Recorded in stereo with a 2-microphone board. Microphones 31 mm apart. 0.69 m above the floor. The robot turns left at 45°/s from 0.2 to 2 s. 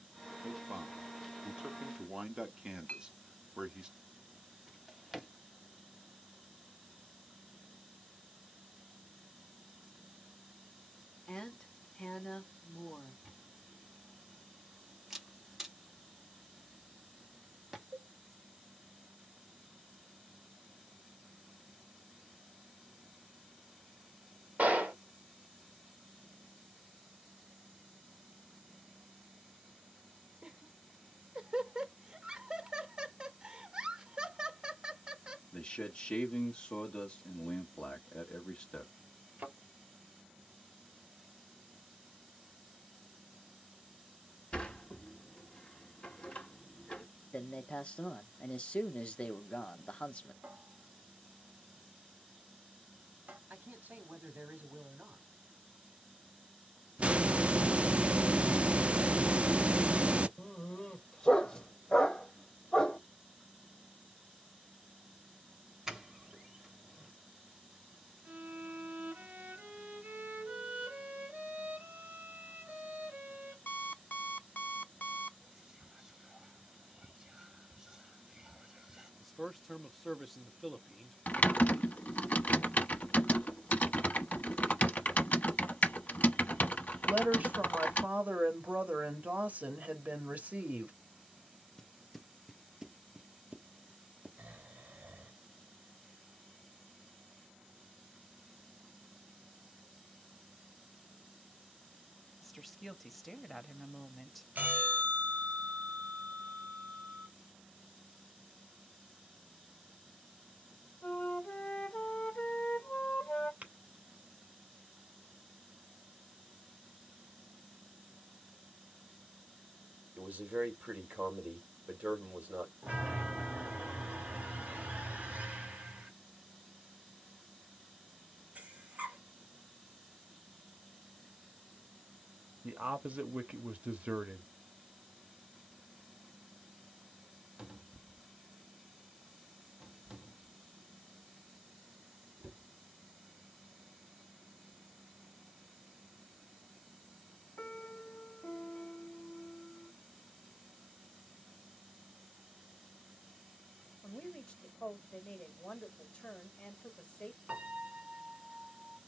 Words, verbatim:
was found. He took him to Wyandotte, Kansas, where he Aunt Hannah Moore. They shed shavings, sawdust, and lampblack at every step. Then they passed on, and as soon as they were gone, the huntsman... I can't say whether there is a will or not. First term of service in the Philippines. Letters from my father and brother in Dawson had been received. Mister Skeelty stared at him a moment. It was a very pretty comedy, but Durham was not. The opposite wicket was deserted. When we reached the coast, they made a wonderful turn and took a safe...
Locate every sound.
0.4 s a man speaking: 35° right (ahead or behind), 1.1 m; by 3.9 s 25° right (ahead or behind), 1.1 m
2.9 s a clink: 50° left (ahead or behind), 0.5 m
4.7 s a drawer: 10° right (ahead or behind), 0.9 m
11.3 s a woman speaking: 30° left (ahead or behind), 1.3 m
13.2 s a camera shutter: 10° right (ahead or behind), 1.6 m
17.9 s a cowbell: 55° right (ahead or behind), 2.5 m
24.6 s a gunshot: 55° right (ahead or behind), 2.5 m
30.4 s laughter: 25° right (ahead or behind), 0.6 m
35.5 s a man speaking: 40° left (ahead or behind), 1.0 m
39.4 s a thud: 65° right (ahead or behind), 2.5 m
44.5 s a sliding door: 35° left (ahead or behind), 1.5 m
47.3 s a man speaking: 45° left (ahead or behind), 0.8 m
50.4 s a cupboard door: 70° right (ahead or behind), 1.6 m
53.5 s a man speaking: 70° right (ahead or behind), 1.7 m
57.0 s a hiss: 40° right (ahead or behind), 0.5 m
60.4 s a dog barking: 25° left (ahead or behind), 1.1 m
65.9 s a doorbell: 15° right (ahead or behind), 1.9 m
68.2 s a violin: 70° right (ahead or behind), 2.5 m
73.7 s an alarm clock: 75° left (ahead or behind), 0.5 m
75.4 s whispering: 15° right (ahead or behind), 0.6 m
79.2 s a man speaking: centre (ahead or behind), 0.5 m
81.3 s typing on a keyboard: 55° left (ahead or behind), 1.0 m
87.1 s a woman speaking: 55° right (ahead or behind), 1.6 m
91.8 s footsteps: 15° left (ahead or behind), 0.7 m; by 94.3 s 40° right (ahead or behind), 1.3 m
94.4 s snoring: 65° right (ahead or behind), 2.5 m
102.4 s a woman speaking: 5° left (ahead or behind), 0.8 m
104.5 s a bell: 60° right (ahead or behind), 3 m
111.0 s a flute: 50° left (ahead or behind), 1.4 m
113.6 s tapping: 55° right (ahead or behind), 2.5 m
120.2 s a man speaking: 60° right (ahead or behind), 2 m
122.8 s a chime: 50° right (ahead or behind), 3 m
128.6 s breathing: 50° right (ahead or behind), 2.5 m
132.6 s a man speaking: 50° right (ahead or behind), 0.9 m
137.6 s a cupboard door: 30° right (ahead or behind), 0.5 m
142.4 s a cupboard door: 85° right, 2 m
147.6 s a piano: 55° left (ahead or behind), 1.7 m
154.0 s a woman speaking: 45° left (ahead or behind), 1.5 m
157.5 s a piano: 55° right (ahead or behind), 1.7 m